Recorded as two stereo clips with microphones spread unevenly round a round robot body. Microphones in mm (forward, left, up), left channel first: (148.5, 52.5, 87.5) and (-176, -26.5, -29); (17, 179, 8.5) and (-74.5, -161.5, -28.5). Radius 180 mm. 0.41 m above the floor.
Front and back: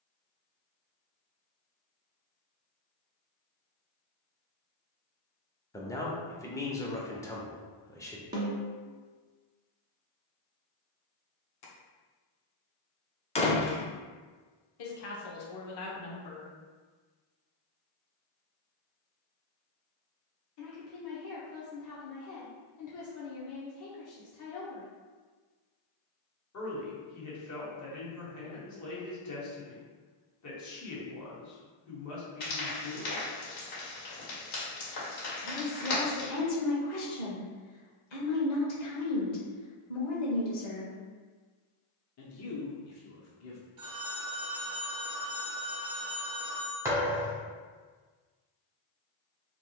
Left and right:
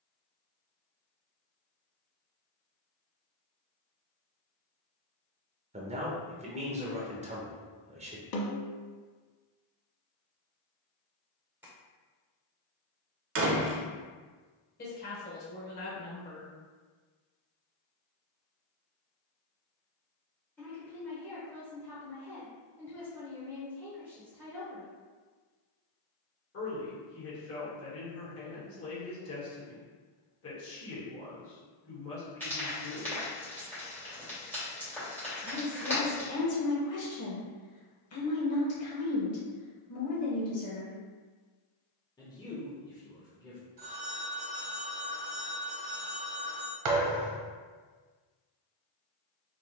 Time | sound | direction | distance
5.7 | a man speaking | 105° right | 0.8 m
8.3 | a snare drum | 115° left | 0.8 m
11.6 | tapping | 30° right | 0.9 m
13.3 | a door slam | 75° right | 0.6 m
14.8 | a woman speaking | 10° left | 1.2 m
20.6 | a woman speaking | 15° right | 1.0 m
26.5 | a man speaking | 45° left | 1.6 m
32.4 | frying | 15° right | 2.0 m
35.4 | a woman speaking | 20° left | 1.6 m
42.2 | a man speaking | 5° right | 0.8 m
43.8 | a phone ringing | 135° right | 1.9 m
46.9 | a thud | 85° right | 0.9 m